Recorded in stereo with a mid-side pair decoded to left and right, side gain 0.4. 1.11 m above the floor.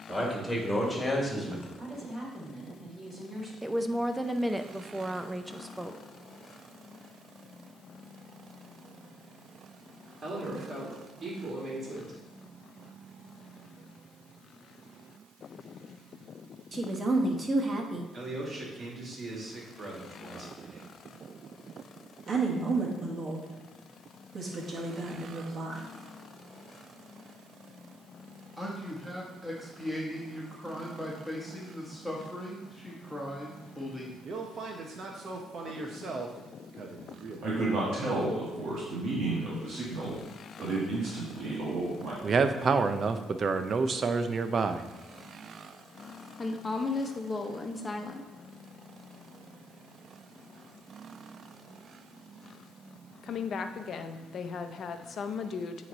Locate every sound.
0.1 s a man speaking: 5° left, 2.5 m; by 1.7 s 25° left, 1.8 m
1.8 s a woman speaking: 25° right, 3 m
3.6 s a woman speaking: 5° right, 0.6 m
10.2 s a woman speaking: 50° right, 2 m
16.7 s a woman speaking: 35° right, 1.2 m
18.1 s a man speaking: 45° right, 2.5 m
22.3 s a woman speaking: 45° right, 1.7 m
28.6 s a man speaking: straight ahead, 1.5 m
34.2 s a man speaking: 55° right, 0.8 m
37.4 s a man speaking: 70° right, 1.9 m
42.2 s a man speaking: 45° right, 0.6 m
46.4 s a woman speaking: 30° left, 1.0 m
53.2 s a woman speaking: 60° left, 0.6 m